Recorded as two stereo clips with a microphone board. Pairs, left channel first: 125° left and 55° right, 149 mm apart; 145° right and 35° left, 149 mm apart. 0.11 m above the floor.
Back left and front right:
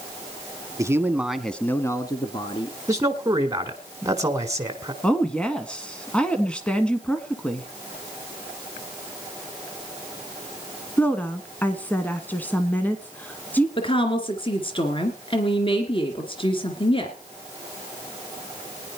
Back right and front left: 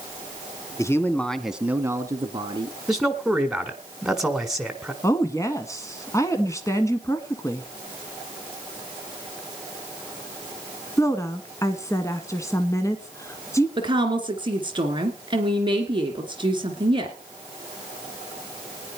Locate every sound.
0.8 s a man speaking: 100° right, 1.2 m; by 2.8 s 85° left, 1.7 m
2.9 s a man speaking: 50° right, 1.3 m
5.0 s a woman speaking: 165° right, 1.2 m
11.0 s a woman speaking: 175° right, 1.1 m
13.8 s a woman speaking: 80° left, 2.5 m